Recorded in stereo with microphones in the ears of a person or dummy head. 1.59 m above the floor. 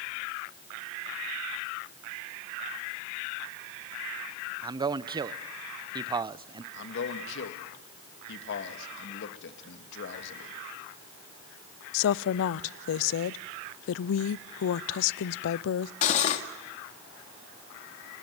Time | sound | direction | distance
4.6 | a man speaking | 20° right (ahead or behind) | 0.6 m
6.7 | a man speaking | 65° left (ahead or behind) | 2 m
11.9 | a woman speaking | 70° left (ahead or behind) | 0.5 m
16.0 | cutlery clinking | 35° left (ahead or behind) | 1.6 m